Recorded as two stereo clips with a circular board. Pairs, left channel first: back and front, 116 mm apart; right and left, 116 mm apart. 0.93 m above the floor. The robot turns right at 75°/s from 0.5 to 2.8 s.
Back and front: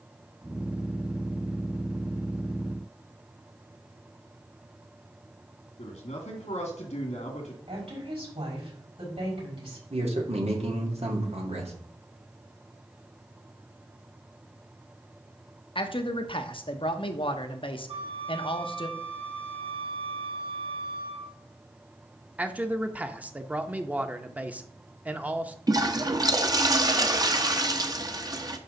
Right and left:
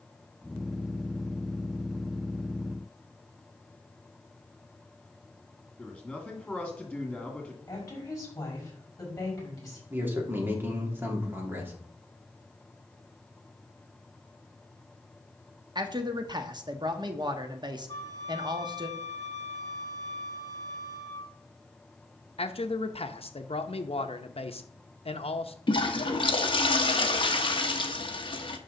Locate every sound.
5.8 s a man speaking: straight behind, 2 m
7.7 s a woman speaking: 30° right, 5.5 m
9.9 s a man speaking: 20° left, 2.5 m
15.8 s a man speaking: 140° left, 1.2 m
17.9 s a flute: 30° right, 2 m
22.4 s a man speaking: 75° right, 0.9 m
25.7 s a toilet flushing: 50° right, 0.9 m